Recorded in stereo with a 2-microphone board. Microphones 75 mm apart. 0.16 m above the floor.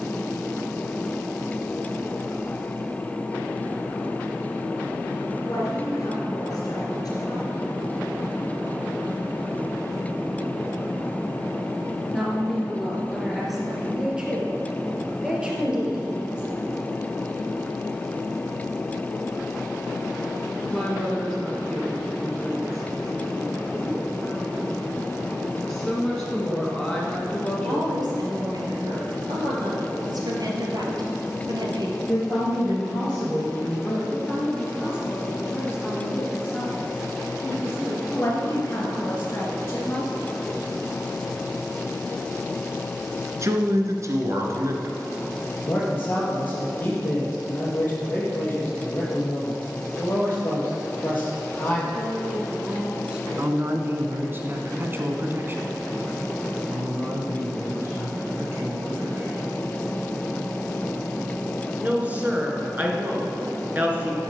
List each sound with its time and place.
5.5 s a woman speaking: 50° left (ahead or behind), 2 m
12.1 s a woman speaking: centre (ahead or behind), 3 m
13.9 s a woman speaking: 10° right (ahead or behind), 3 m
20.7 s a woman speaking: 5° left (ahead or behind), 1.9 m
27.6 s a woman speaking: 65° right (ahead or behind), 2.5 m
32.1 s a woman speaking: 10° right (ahead or behind), 4.5 m
34.1 s a woman speaking: 10° left (ahead or behind), 2.5 m
38.1 s a woman speaking: 35° left (ahead or behind), 2.5 m
43.4 s a man speaking: 45° right (ahead or behind), 1.6 m
45.6 s a man speaking: 25° left (ahead or behind), 4 m
51.9 s a woman speaking: 15° right (ahead or behind), 2 m
53.4 s a man speaking: 30° right (ahead or behind), 1.2 m
56.7 s a man speaking: 35° right (ahead or behind), 2 m
61.8 s a woman speaking: 20° right (ahead or behind), 2 m